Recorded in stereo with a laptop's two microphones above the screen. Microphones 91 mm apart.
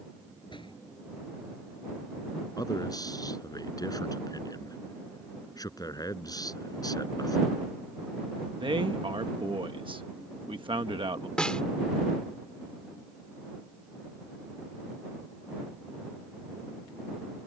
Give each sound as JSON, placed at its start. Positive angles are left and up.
{"t": 0.5, "sound": "a door slam", "side_deg": 65}
{"t": 2.6, "sound": "a man speaking", "side_deg": 45}
{"t": 8.5, "sound": "a man speaking", "side_deg": -70}
{"t": 11.4, "sound": "a snare drum", "side_deg": 10}